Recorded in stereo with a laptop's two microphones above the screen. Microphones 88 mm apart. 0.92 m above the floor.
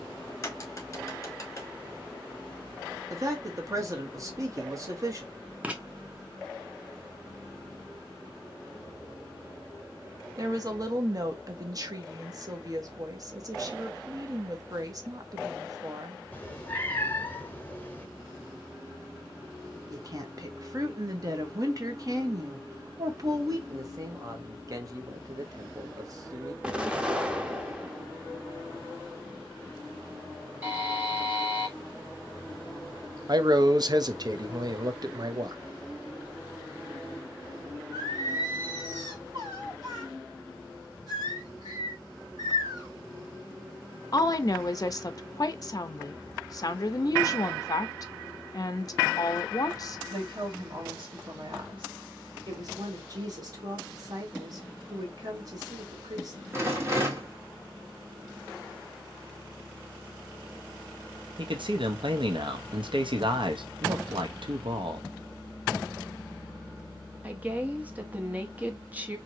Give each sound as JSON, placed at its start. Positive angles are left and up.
{"t": 0.3, "sound": "a crack", "side_deg": 35, "distance_m": 1.8}
{"t": 3.1, "sound": "a man speaking", "side_deg": -40, "distance_m": 1.1}
{"t": 5.6, "sound": "writing", "side_deg": -15, "distance_m": 0.7}
{"t": 10.4, "sound": "a woman speaking", "side_deg": -45, "distance_m": 0.8}
{"t": 16.3, "sound": "a cat meowing", "side_deg": 20, "distance_m": 0.7}
{"t": 19.9, "sound": "a woman speaking", "side_deg": -45, "distance_m": 0.9}
{"t": 23.7, "sound": "a man speaking", "side_deg": -40, "distance_m": 0.9}
{"t": 26.6, "sound": "an explosion", "side_deg": -10, "distance_m": 0.9}
{"t": 30.6, "sound": "a buzzer", "side_deg": -15, "distance_m": 3.0}
{"t": 33.3, "sound": "a man speaking", "side_deg": -50, "distance_m": 0.6}
{"t": 37.9, "sound": "singing", "side_deg": -50, "distance_m": 1.6}
{"t": 44.1, "sound": "a woman speaking", "side_deg": 45, "distance_m": 0.6}
{"t": 50.1, "sound": "a woman speaking", "side_deg": -75, "distance_m": 1.9}
{"t": 52.5, "sound": "a woman speaking", "side_deg": -45, "distance_m": 1.6}
{"t": 56.5, "sound": "a rattle", "side_deg": -30, "distance_m": 1.0}
{"t": 61.4, "sound": "a man speaking", "side_deg": -65, "distance_m": 0.8}
{"t": 67.2, "sound": "a woman speaking", "side_deg": -20, "distance_m": 1.2}